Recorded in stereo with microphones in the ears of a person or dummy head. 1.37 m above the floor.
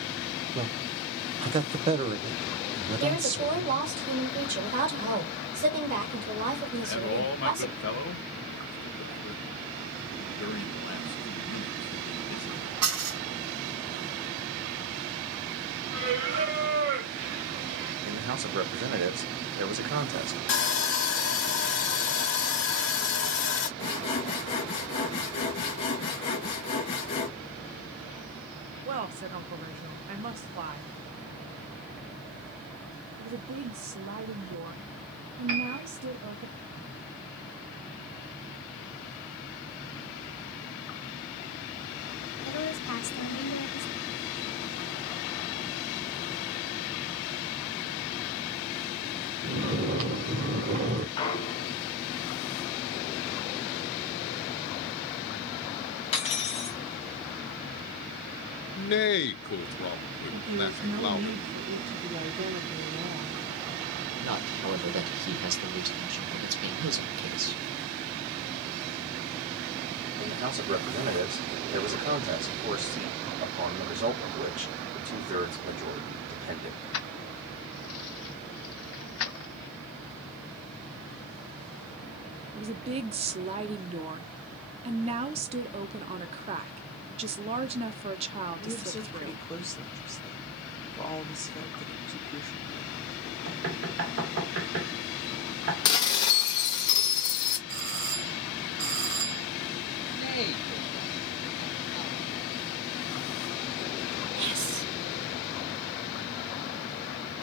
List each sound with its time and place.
0.6 s a man speaking: 30° right (ahead or behind), 0.6 m
3.0 s a woman speaking: 40° right (ahead or behind), 2.5 m
6.7 s a man speaking: 60° left (ahead or behind), 1.1 m
12.8 s dishes clattering: 80° right, 1.7 m
15.9 s singing: 65° right (ahead or behind), 1.7 m
18.1 s a man speaking: 55° right (ahead or behind), 0.7 m
20.5 s sawing: 60° left (ahead or behind), 2 m
23.8 s sawing: 25° left (ahead or behind), 0.8 m
28.9 s a woman speaking: 40° right (ahead or behind), 0.8 m
33.2 s a woman speaking: 80° right, 0.8 m
35.5 s a piano: 45° right (ahead or behind), 1.5 m
42.5 s a woman speaking: 80° left, 1.1 m
49.4 s snoring: 45° right (ahead or behind), 1.3 m
51.2 s a clunk: 30° left (ahead or behind), 0.6 m
56.1 s cutlery clinking: 35° left (ahead or behind), 1.6 m
58.8 s a man speaking: 55° left (ahead or behind), 0.5 m
60.3 s a woman speaking: 30° right (ahead or behind), 1.1 m
64.2 s a man speaking: 80° right, 1.4 m
70.2 s a man speaking: 40° right (ahead or behind), 2.0 m
76.9 s keys jangling: 70° left (ahead or behind), 1.5 m
82.5 s a woman speaking: 30° right (ahead or behind), 0.7 m
88.6 s a woman speaking: 20° left (ahead or behind), 1.2 m
93.5 s knocking: 75° right (ahead or behind), 2 m
95.8 s dishes clattering: 25° left (ahead or behind), 0.6 m
97.7 s a doorbell: 75° right (ahead or behind), 2 m
100.1 s a man speaking: 35° left (ahead or behind), 1.4 m
104.4 s whispering: 60° right (ahead or behind), 1.5 m